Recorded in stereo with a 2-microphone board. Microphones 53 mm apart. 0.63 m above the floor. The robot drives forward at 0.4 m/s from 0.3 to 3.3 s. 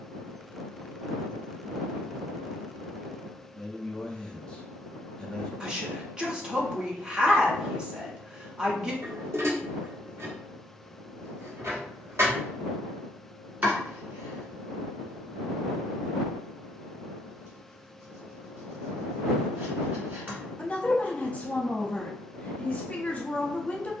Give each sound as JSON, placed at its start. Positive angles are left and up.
{"t": 3.5, "sound": "a man speaking", "side_deg": 15, "distance_m": 0.6}
{"t": 5.6, "sound": "a woman speaking", "side_deg": -15, "distance_m": 0.7}
{"t": 9.0, "sound": "dishes clattering", "side_deg": -60, "distance_m": 0.8}
{"t": 13.6, "sound": "chopping", "side_deg": -25, "distance_m": 1.5}
{"t": 20.6, "sound": "a woman speaking", "side_deg": 25, "distance_m": 0.6}